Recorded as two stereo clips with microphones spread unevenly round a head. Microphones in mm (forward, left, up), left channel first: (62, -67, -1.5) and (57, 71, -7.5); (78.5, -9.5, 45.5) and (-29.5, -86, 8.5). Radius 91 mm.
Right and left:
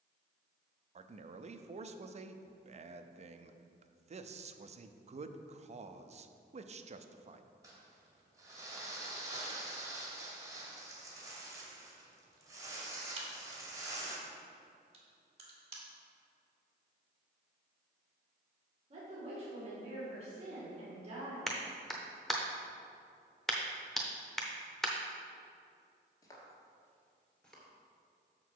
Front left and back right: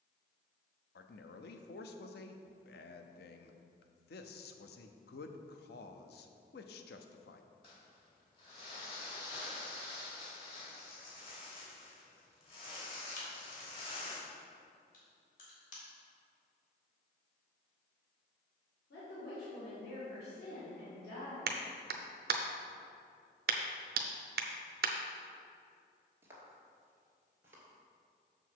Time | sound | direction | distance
0.9 | a man speaking | 50° left | 0.6 m
7.6 | crumpling | 30° left | 2 m
13.2 | a crack | 50° left | 2 m
18.9 | a woman speaking | 50° left | 2.5 m
21.5 | a clap | 175° right | 0.5 m
26.2 | footsteps | 60° right | 2.0 m